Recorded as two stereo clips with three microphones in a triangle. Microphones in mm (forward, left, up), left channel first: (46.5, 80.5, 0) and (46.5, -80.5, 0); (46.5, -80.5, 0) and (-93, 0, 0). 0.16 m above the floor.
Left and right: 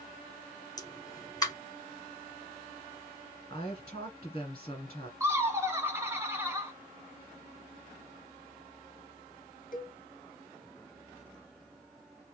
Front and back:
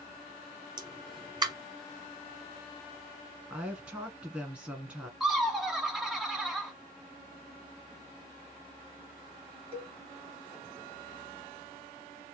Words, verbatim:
I've talked to them sometimes.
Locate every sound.
0.8 s a pop: 125° left, 0.8 m
3.5 s a woman speaking: 85° left, 1.3 m
5.2 s laughter: 130° right, 1.0 m
9.7 s a cowbell: 100° left, 0.9 m